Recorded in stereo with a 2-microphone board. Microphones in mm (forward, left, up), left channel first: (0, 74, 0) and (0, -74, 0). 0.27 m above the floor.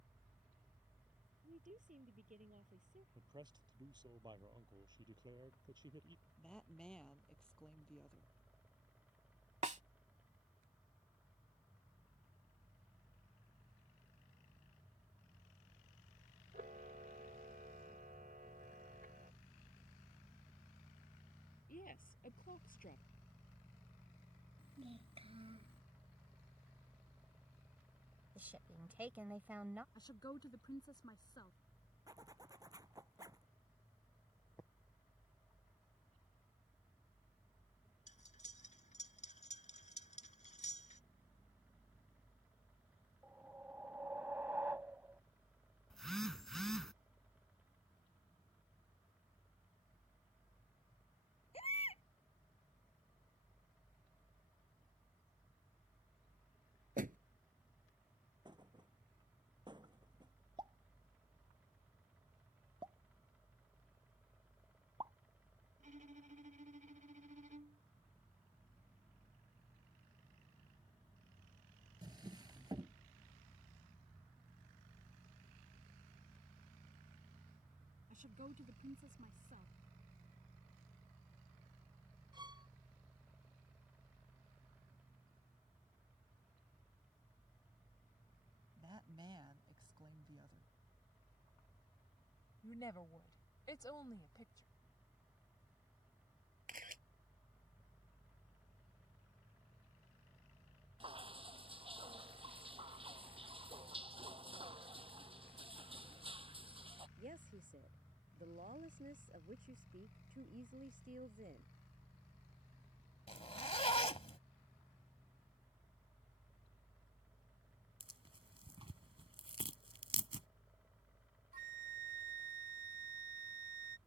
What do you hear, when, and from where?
1.4 s a woman speaking: 60° right (ahead or behind)
3.1 s a man speaking: 30° right (ahead or behind)
6.4 s a woman speaking: 5° left (ahead or behind)
9.6 s a snare drum: 55° right (ahead or behind)
16.5 s a camera shutter: 65° right (ahead or behind)
21.7 s a woman speaking: 75° left (ahead or behind)
24.6 s a child speaking: 40° right (ahead or behind)
28.4 s a woman speaking: 10° right (ahead or behind)
29.9 s a woman speaking: 30° left (ahead or behind)
32.1 s a zipper: 25° right (ahead or behind)
34.6 s tapping: 25° left (ahead or behind)
38.1 s cutlery clinking: 55° left (ahead or behind)
43.2 s a whoosh: 15° right (ahead or behind)
45.9 s a phone buzzing: centre (ahead or behind)
51.5 s a baby crying: 45° left (ahead or behind)
57.0 s a door slam: 70° right (ahead or behind)
58.5 s a thud: 30° right (ahead or behind)
60.6 s a pop: 35° right (ahead or behind)
65.8 s a violin: 60° right (ahead or behind)
72.0 s a drawer: 30° right (ahead or behind)
78.1 s a woman speaking: 65° right (ahead or behind)
82.3 s a violin: 30° right (ahead or behind)
88.8 s a woman speaking: 35° right (ahead or behind)
92.6 s a woman speaking: 25° left (ahead or behind)
96.7 s a camera shutter: 70° right (ahead or behind)
101.0 s dripping: 40° right (ahead or behind)
107.2 s a woman speaking: 65° right (ahead or behind)
113.3 s a zipper: 45° left (ahead or behind)
118.0 s tearing paper: 40° right (ahead or behind)
121.5 s a flute: 70° right (ahead or behind)